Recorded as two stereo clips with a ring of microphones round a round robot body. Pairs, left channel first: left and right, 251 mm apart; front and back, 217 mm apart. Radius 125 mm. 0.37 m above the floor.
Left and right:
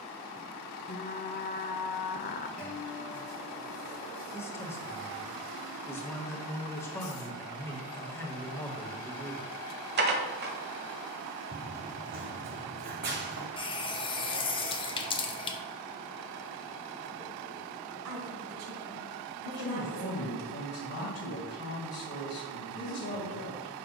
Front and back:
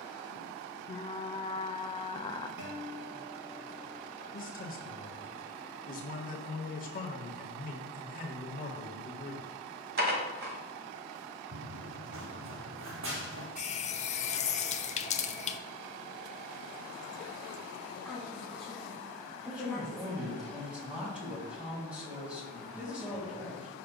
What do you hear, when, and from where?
0.9 s frying: 55° left, 0.5 m
2.6 s a guitar: 145° left, 3 m
4.3 s a man speaking: 15° left, 1.2 m
10.0 s dishes clattering: 135° right, 1.1 m
11.5 s running footsteps: 155° right, 0.6 m; by 13.5 s 135° right, 1.6 m
13.6 s a running tap: 35° left, 0.6 m
18.1 s a woman speaking: 90° right, 2.5 m
19.4 s a man speaking: 95° left, 2 m
22.8 s a woman speaking: 95° left, 2 m